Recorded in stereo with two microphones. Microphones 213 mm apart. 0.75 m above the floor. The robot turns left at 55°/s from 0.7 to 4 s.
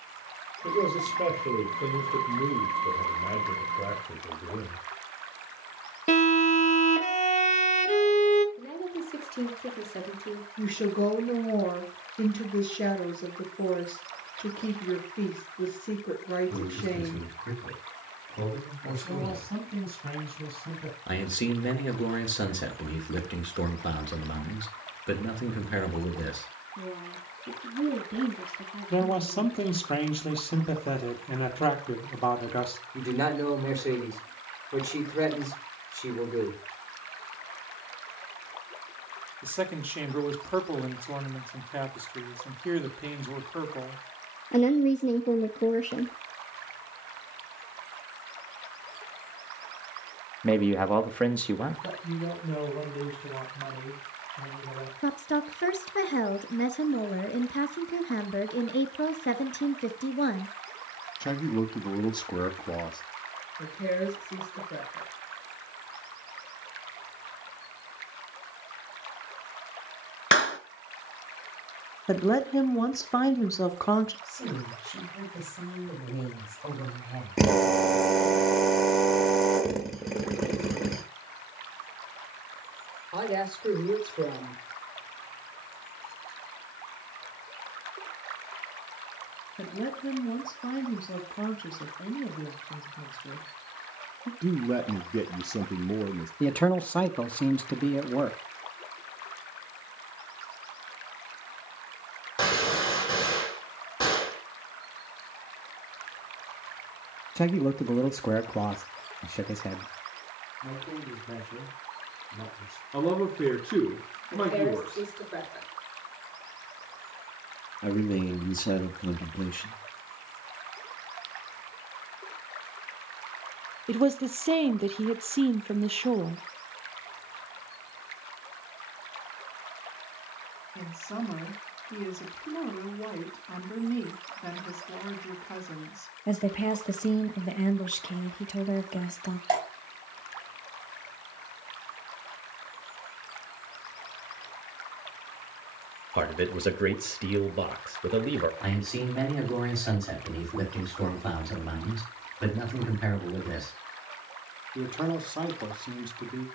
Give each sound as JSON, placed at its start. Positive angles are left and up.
{"t": 0.6, "sound": "a man speaking", "azimuth_deg": -20, "distance_m": 1.7}
{"t": 6.1, "sound": "a violin", "side_deg": 35, "distance_m": 0.7}
{"t": 8.6, "sound": "a woman speaking", "side_deg": 50, "distance_m": 2.0}
{"t": 10.6, "sound": "a woman speaking", "side_deg": 65, "distance_m": 2.5}
{"t": 16.5, "sound": "a man speaking", "side_deg": 55, "distance_m": 4.5}
{"t": 19.0, "sound": "a man speaking", "side_deg": -25, "distance_m": 5.0}
{"t": 21.1, "sound": "a man speaking", "side_deg": 70, "distance_m": 1.7}
{"t": 26.8, "sound": "a woman speaking", "side_deg": -30, "distance_m": 5.5}
{"t": 28.9, "sound": "a man speaking", "side_deg": 25, "distance_m": 1.5}
{"t": 32.9, "sound": "a man speaking", "side_deg": -15, "distance_m": 2.5}
{"t": 39.4, "sound": "a man speaking", "side_deg": -10, "distance_m": 1.5}
{"t": 44.5, "sound": "a woman speaking", "side_deg": 35, "distance_m": 0.5}
{"t": 50.4, "sound": "a man speaking", "side_deg": 5, "distance_m": 0.9}
{"t": 51.8, "sound": "a man speaking", "side_deg": 40, "distance_m": 4.5}
{"t": 55.0, "sound": "a woman speaking", "side_deg": 60, "distance_m": 0.8}
{"t": 61.2, "sound": "a man speaking", "side_deg": 20, "distance_m": 0.9}
{"t": 63.6, "sound": "a woman speaking", "side_deg": 55, "distance_m": 2.5}
{"t": 70.3, "sound": "a clap", "side_deg": 70, "distance_m": 0.9}
{"t": 72.1, "sound": "a woman speaking", "side_deg": 15, "distance_m": 1.0}
{"t": 74.2, "sound": "a woman speaking", "side_deg": -15, "distance_m": 5.0}
{"t": 77.4, "sound": "a drill", "side_deg": 0, "distance_m": 1.6}
{"t": 83.1, "sound": "a woman speaking", "side_deg": -25, "distance_m": 2.0}
{"t": 89.6, "sound": "a woman speaking", "side_deg": 40, "distance_m": 1.5}
{"t": 94.4, "sound": "a man speaking", "side_deg": -20, "distance_m": 0.5}
{"t": 96.4, "sound": "a man speaking", "side_deg": 5, "distance_m": 0.6}
{"t": 102.4, "sound": "a gunshot", "side_deg": 20, "distance_m": 1.8}
{"t": 107.3, "sound": "a man speaking", "side_deg": 15, "distance_m": 0.5}
{"t": 110.6, "sound": "a man speaking", "side_deg": 0, "distance_m": 5.5}
{"t": 112.9, "sound": "a man speaking", "side_deg": 5, "distance_m": 2.0}
{"t": 114.3, "sound": "a woman speaking", "side_deg": 0, "distance_m": 6.5}
{"t": 117.8, "sound": "a man speaking", "side_deg": 45, "distance_m": 0.9}
{"t": 123.9, "sound": "a woman speaking", "side_deg": -30, "distance_m": 0.6}
{"t": 130.8, "sound": "a woman speaking", "side_deg": 15, "distance_m": 1.8}
{"t": 136.3, "sound": "a woman speaking", "side_deg": 40, "distance_m": 1.0}
{"t": 139.5, "sound": "dripping", "side_deg": -20, "distance_m": 5.0}
{"t": 146.1, "sound": "a man speaking", "side_deg": -45, "distance_m": 0.9}
{"t": 148.6, "sound": "a man speaking", "side_deg": 0, "distance_m": 5.5}
{"t": 154.8, "sound": "a man speaking", "side_deg": -20, "distance_m": 1.2}